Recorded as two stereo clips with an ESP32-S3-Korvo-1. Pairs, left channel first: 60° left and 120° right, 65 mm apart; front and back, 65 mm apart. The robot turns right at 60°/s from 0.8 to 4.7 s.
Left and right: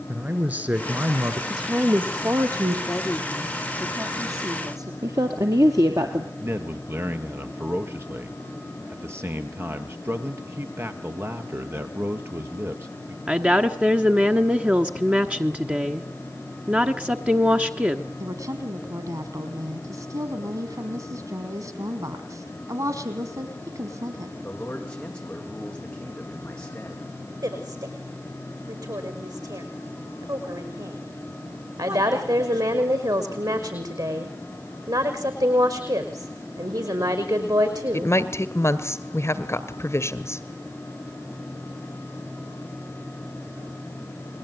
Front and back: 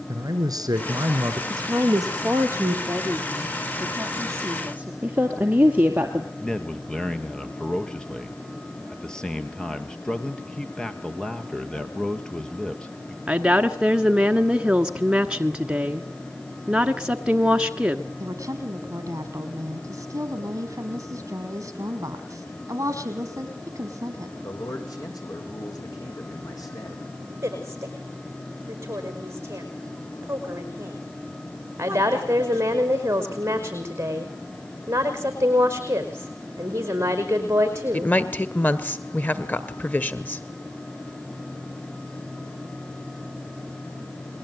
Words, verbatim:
When I was sick, my mother. The time is far too troubled to come to see us. He felt uneasy about the. Ned was glaring at him ferociously, at the same time struggling to keep back the laughter that rose to his lips. I doubt if there's a man in the hills can match him today, not excepting Wash Gibb. They were tempting the poor daft old man to steal the money from Missus Jarley's phone box, and while she listened, he consented. The Lord Chancellor rules the kingdom in my stead. Fiddlestick, retorted Miss Tim, poker in hand. I doubt if there's a man in the hills can match him today, not excepting Wash Gibbs, and he's a mighty good boy too. It might take months. We haven't got the provisions.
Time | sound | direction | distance
0.1 | a man speaking | 170° left | 4.5 m
1.5 | a woman speaking | 155° left | 2.5 m
2.9 | a woman speaking | 135° left | 3 m
5.0 | a woman speaking | 115° right | 2 m
6.4 | a man speaking | 80° right | 2 m
13.3 | a woman speaking | 135° right | 1.2 m
18.2 | a woman speaking | 145° right | 4.5 m
24.4 | a man speaking | 15° right | 7 m
27.4 | a woman speaking | 130° right | 7 m
31.8 | a woman speaking | 130° right | 5.5 m
37.9 | a woman speaking | 45° left | 1.7 m